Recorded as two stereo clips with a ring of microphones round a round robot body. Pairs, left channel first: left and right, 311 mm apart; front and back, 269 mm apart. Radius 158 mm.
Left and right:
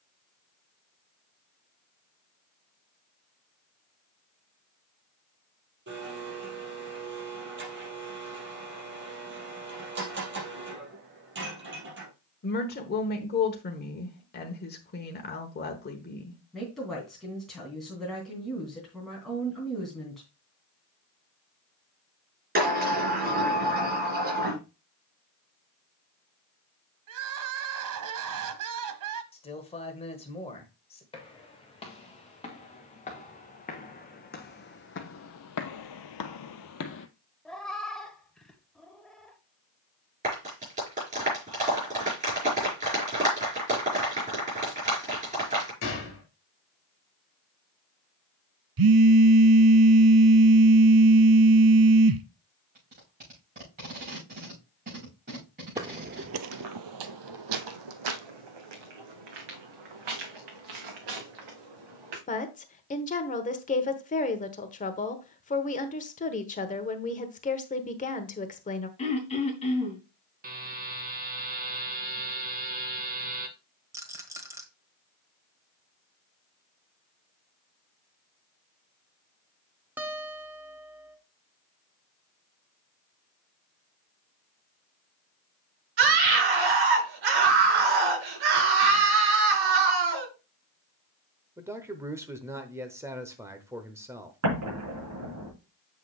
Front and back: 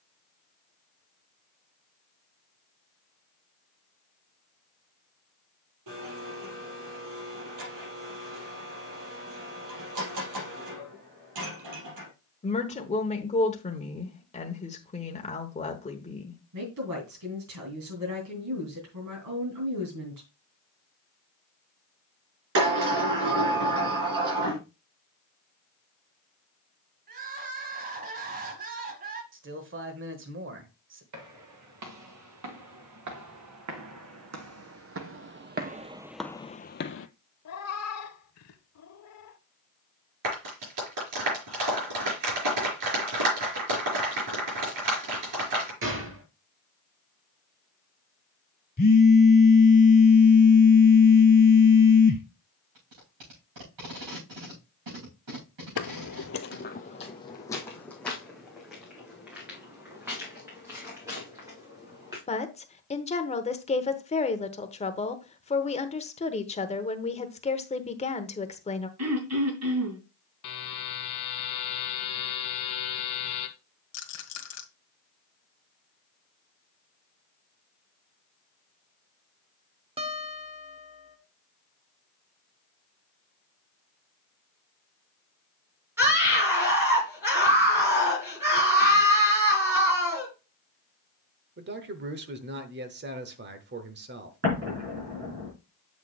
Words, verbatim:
Merchant will make gold for me, and his queen I'll gladly be. Still five minutes more. But, in general, this gave us very little trouble, for we understood each other when we had scarcely began to explain our But Doctor Bruce was not yet satisfied for himself.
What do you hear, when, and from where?
5.9 s a blender: 145° right, 3.5 m
12.4 s a woman speaking: 50° left, 1.1 m
16.5 s a woman speaking: straight behind, 3 m
22.6 s a sliding door: 150° right, 3.5 m
27.1 s crying: 115° right, 1.2 m
29.3 s a man speaking: 155° left, 1.6 m
31.1 s footsteps: 165° left, 3.5 m; by 37.1 s 35° left, 0.8 m
37.5 s a cat meowing: straight ahead, 0.9 m
40.2 s a clap: 160° right, 5 m
45.8 s a gunshot: 140° left, 3.5 m
48.8 s a phone buzzing: 65° right, 0.7 m
52.8 s tape being pulled: 155° right, 6 m
55.8 s footsteps: 10° right, 0.6 m; by 62.2 s 100° right, 4 m
62.3 s a woman speaking: 45° left, 1.1 m
69.0 s throat clearing: 160° left, 2.5 m
70.4 s a buzzer: 25° right, 1.4 m
73.9 s a rattle: 10° right, 1.4 m
80.0 s a guitar: 165° right, 1.5 m
86.0 s a scream: 95° right, 4.5 m
91.6 s a man speaking: 165° right, 0.9 m
94.4 s an explosion: 125° right, 4.5 m